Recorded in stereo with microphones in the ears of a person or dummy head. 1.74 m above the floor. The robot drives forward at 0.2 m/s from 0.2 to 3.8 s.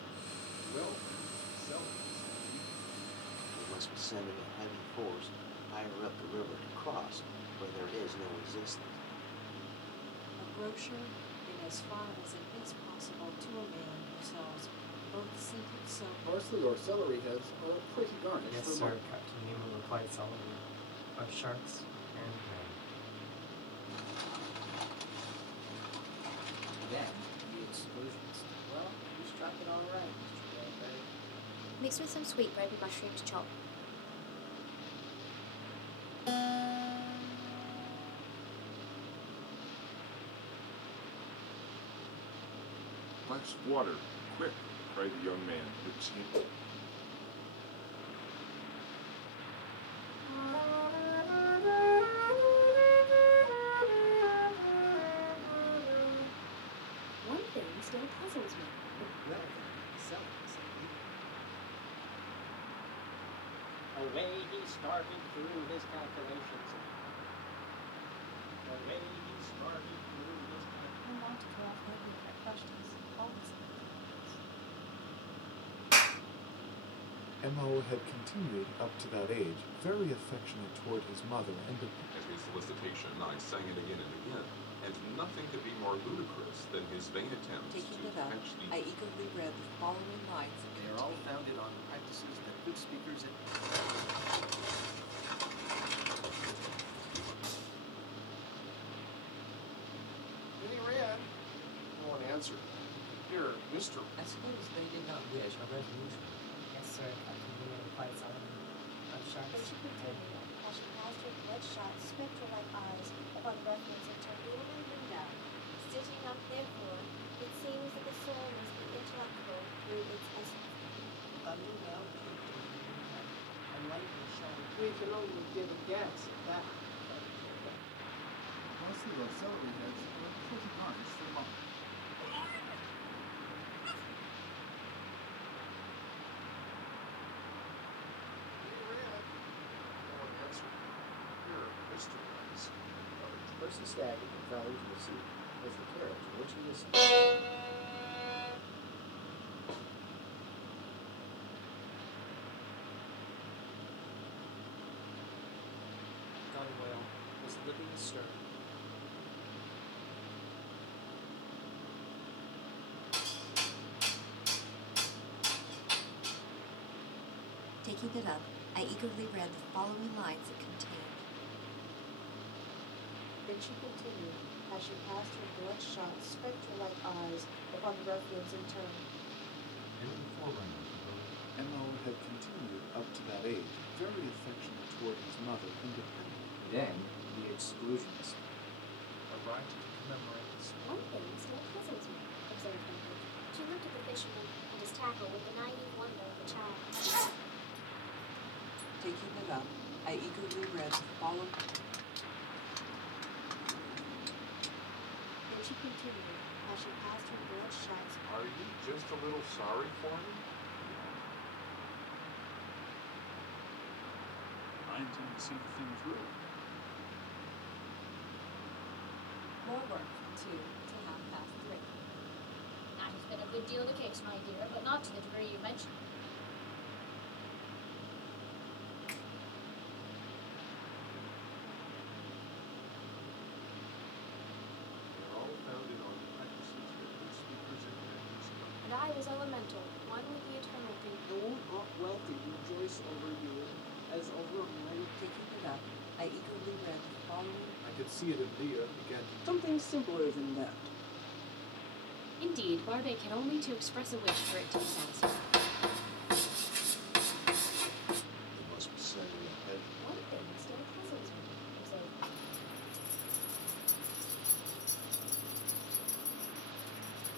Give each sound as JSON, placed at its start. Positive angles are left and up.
{"t": 0.6, "sound": "a man speaking", "side_deg": 45, "distance_m": 0.6}
{"t": 3.6, "sound": "a man speaking", "side_deg": 5, "distance_m": 1.0}
{"t": 10.4, "sound": "a woman speaking", "side_deg": 5, "distance_m": 1.1}
{"t": 16.2, "sound": "a man speaking", "side_deg": -30, "distance_m": 0.7}
{"t": 18.5, "sound": "a man speaking", "side_deg": 0, "distance_m": 1.9}
{"t": 23.9, "sound": "crumpling", "side_deg": 35, "distance_m": 1.5}
{"t": 26.8, "sound": "a man speaking", "side_deg": -45, "distance_m": 0.7}
{"t": 28.6, "sound": "a man speaking", "side_deg": -35, "distance_m": 1.3}
{"t": 31.8, "sound": "a woman speaking", "side_deg": 65, "distance_m": 0.5}
{"t": 36.3, "sound": "a guitar", "side_deg": -15, "distance_m": 2.5}
{"t": 43.3, "sound": "a man speaking", "side_deg": -60, "distance_m": 0.8}
{"t": 46.3, "sound": "a whoosh", "side_deg": 45, "distance_m": 0.8}
{"t": 50.2, "sound": "a flute", "side_deg": -15, "distance_m": 1.6}
{"t": 57.2, "sound": "a woman speaking", "side_deg": -25, "distance_m": 0.9}
{"t": 59.2, "sound": "a man speaking", "side_deg": -70, "distance_m": 1.1}
{"t": 64.0, "sound": "a man speaking", "side_deg": 25, "distance_m": 0.8}
{"t": 68.7, "sound": "a man speaking", "side_deg": -50, "distance_m": 0.9}
{"t": 71.0, "sound": "a woman speaking", "side_deg": -40, "distance_m": 0.5}
{"t": 75.9, "sound": "a clap", "side_deg": -30, "distance_m": 0.9}
{"t": 77.4, "sound": "a man speaking", "side_deg": 45, "distance_m": 0.6}
{"t": 82.1, "sound": "a man speaking", "side_deg": 15, "distance_m": 1.6}
{"t": 87.7, "sound": "a woman speaking", "side_deg": 30, "distance_m": 0.8}
{"t": 90.8, "sound": "a man speaking", "side_deg": -55, "distance_m": 0.6}
{"t": 93.5, "sound": "crumpling", "side_deg": -15, "distance_m": 1.5}
{"t": 97.4, "sound": "a gunshot", "side_deg": -15, "distance_m": 0.8}
{"t": 100.6, "sound": "a man speaking", "side_deg": 25, "distance_m": 1.3}
{"t": 104.2, "sound": "a man speaking", "side_deg": -15, "distance_m": 1.5}
{"t": 106.7, "sound": "a man speaking", "side_deg": -10, "distance_m": 2.0}
{"t": 109.5, "sound": "a woman speaking", "side_deg": 35, "distance_m": 1.4}
{"t": 114.4, "sound": "a woman speaking", "side_deg": 5, "distance_m": 1.8}
{"t": 116.5, "sound": "a woman speaking", "side_deg": -30, "distance_m": 1.2}
{"t": 121.4, "sound": "a woman speaking", "side_deg": 15, "distance_m": 1.6}
{"t": 124.8, "sound": "a woman speaking", "side_deg": -20, "distance_m": 1.2}
{"t": 128.8, "sound": "a man speaking", "side_deg": -70, "distance_m": 0.6}
{"t": 132.2, "sound": "a cat meowing", "side_deg": -20, "distance_m": 1.6}
{"t": 138.6, "sound": "a man speaking", "side_deg": -20, "distance_m": 1.4}
{"t": 143.6, "sound": "a man speaking", "side_deg": -25, "distance_m": 0.9}
{"t": 146.9, "sound": "a violin", "side_deg": -35, "distance_m": 1.1}
{"t": 149.7, "sound": "a snare drum", "side_deg": 30, "distance_m": 0.7}
{"t": 156.4, "sound": "a man speaking", "side_deg": 35, "distance_m": 0.8}
{"t": 163.1, "sound": "hammering", "side_deg": -25, "distance_m": 1.8}
{"t": 167.8, "sound": "a woman speaking", "side_deg": -70, "distance_m": 0.8}
{"t": 173.5, "sound": "a woman speaking", "side_deg": -15, "distance_m": 1.8}
{"t": 180.0, "sound": "a man speaking", "side_deg": -5, "distance_m": 2.0}
{"t": 181.6, "sound": "a man speaking", "side_deg": 35, "distance_m": 0.6}
{"t": 186.6, "sound": "a man speaking", "side_deg": 55, "distance_m": 1.0}
{"t": 189.3, "sound": "a man speaking", "side_deg": -25, "distance_m": 1.5}
{"t": 190.8, "sound": "a woman speaking", "side_deg": 5, "distance_m": 1.4}
{"t": 193.5, "sound": "a woman speaking", "side_deg": -25, "distance_m": 1.3}
{"t": 196.9, "sound": "a zipper", "side_deg": -30, "distance_m": 1.0}
{"t": 199.0, "sound": "a woman speaking", "side_deg": 0, "distance_m": 1.3}
{"t": 200.5, "sound": "crushing", "side_deg": -15, "distance_m": 0.6}
{"t": 205.5, "sound": "a woman speaking", "side_deg": 45, "distance_m": 1.2}
{"t": 208.3, "sound": "a man speaking", "side_deg": 15, "distance_m": 1.1}
{"t": 214.9, "sound": "a man speaking", "side_deg": 40, "distance_m": 0.8}
{"t": 219.6, "sound": "a woman speaking", "side_deg": 30, "distance_m": 1.4}
{"t": 223.0, "sound": "a woman speaking", "side_deg": 35, "distance_m": 1.7}
{"t": 229.1, "sound": "a finger snap", "side_deg": 5, "distance_m": 0.8}
{"t": 235.1, "sound": "a man speaking", "side_deg": -15, "distance_m": 1.3}
{"t": 238.8, "sound": "a woman speaking", "side_deg": -20, "distance_m": 0.6}
{"t": 241.3, "sound": "a woman speaking", "side_deg": 35, "distance_m": 0.6}
{"t": 245.2, "sound": "a woman speaking", "side_deg": 50, "distance_m": 1.2}
{"t": 247.8, "sound": "a man speaking", "side_deg": 45, "distance_m": 1.6}
{"t": 249.4, "sound": "a woman speaking", "side_deg": 20, "distance_m": 0.6}
{"t": 252.4, "sound": "a woman speaking", "side_deg": -5, "distance_m": 1.3}
{"t": 254.3, "sound": "writing", "side_deg": -45, "distance_m": 0.7}
{"t": 258.5, "sound": "a man speaking", "side_deg": -40, "distance_m": 1.2}
{"t": 260.0, "sound": "a woman speaking", "side_deg": 25, "distance_m": 1.6}
{"t": 262.2, "sound": "a zipper", "side_deg": 35, "distance_m": 0.6}